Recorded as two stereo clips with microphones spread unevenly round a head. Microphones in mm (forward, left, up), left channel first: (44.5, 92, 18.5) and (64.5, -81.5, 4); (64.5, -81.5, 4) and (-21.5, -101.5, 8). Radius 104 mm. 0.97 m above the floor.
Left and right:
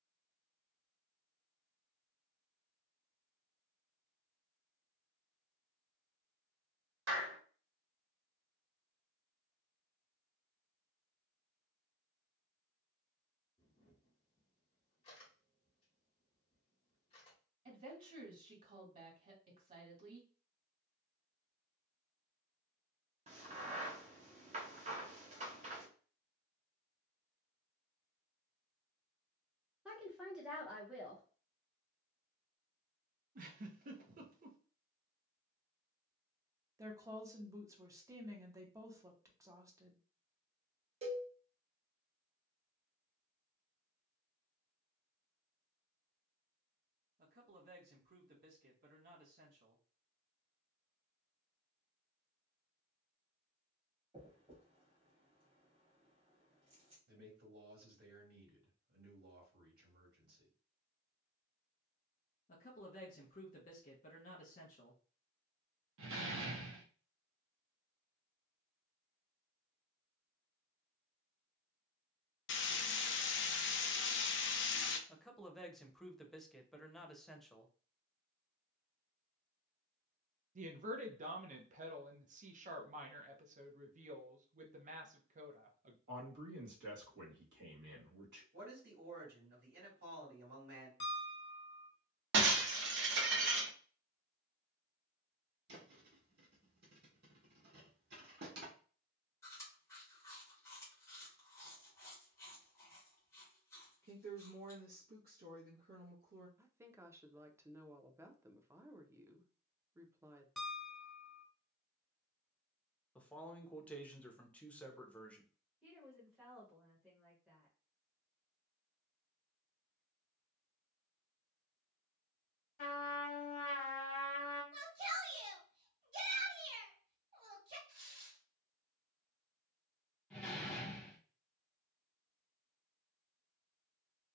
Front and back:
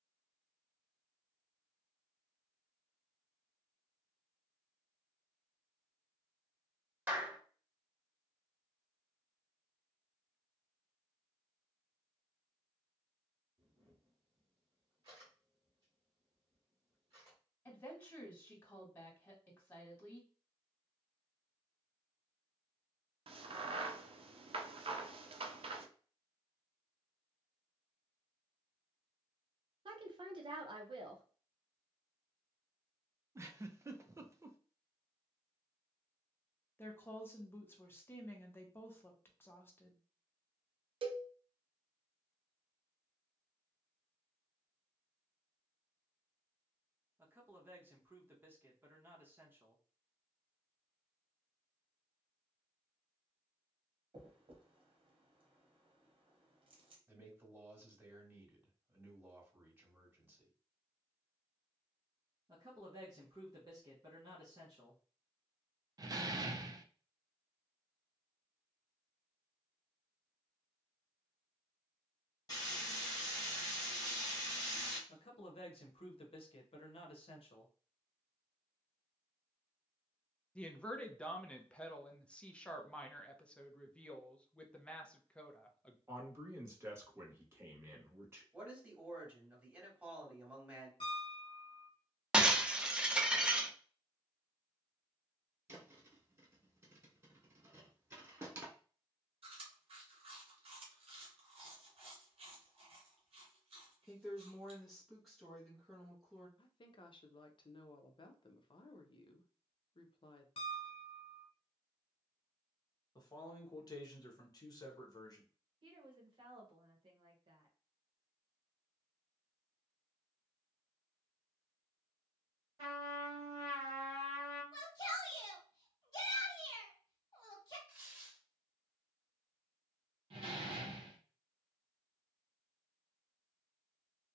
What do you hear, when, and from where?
7.1 s a clap: 95° right, 1.3 m
13.6 s a camera shutter: 150° left, 1.0 m
17.6 s a woman speaking: 45° right, 1.5 m
23.3 s a crack: 145° right, 0.5 m
29.9 s a woman speaking: 165° right, 0.6 m
33.4 s a giggle: 110° right, 0.5 m
36.8 s a woman speaking: 30° right, 0.8 m
41.0 s a cowbell: 145° right, 0.5 m
47.2 s a man speaking: 100° right, 0.9 m
54.1 s a dropped coin: 150° right, 0.9 m
57.1 s a man speaking: 100° right, 1.6 m
62.5 s a man speaking: 145° left, 0.5 m
66.0 s a door slam: 115° right, 0.5 m
72.5 s frying: 85° left, 0.5 m
75.1 s a man speaking: 5° left, 0.7 m
80.5 s a woman speaking: 60° right, 0.6 m
86.1 s a man speaking: 105° right, 1.5 m
88.5 s a man speaking: 90° right, 1.6 m
91.0 s a piano: 80° left, 0.8 m
92.3 s breaking glass: 90° right, 0.6 m
95.7 s a thud: 110° right, 1.5 m
99.4 s chewing: 175° left, 0.8 m
104.1 s a woman speaking: 80° right, 0.9 m
106.6 s a woman speaking: 10° right, 0.6 m
110.6 s a piano: 5° left, 0.5 m
113.2 s a man speaking: 10° left, 0.7 m
115.8 s a woman speaking: 165° right, 0.8 m
122.8 s a trumpet: 135° left, 1.3 m
124.7 s a shout: 40° right, 1.4 m
127.9 s tearing paper: 95° right, 1.5 m
130.3 s a door slam: 175° right, 0.6 m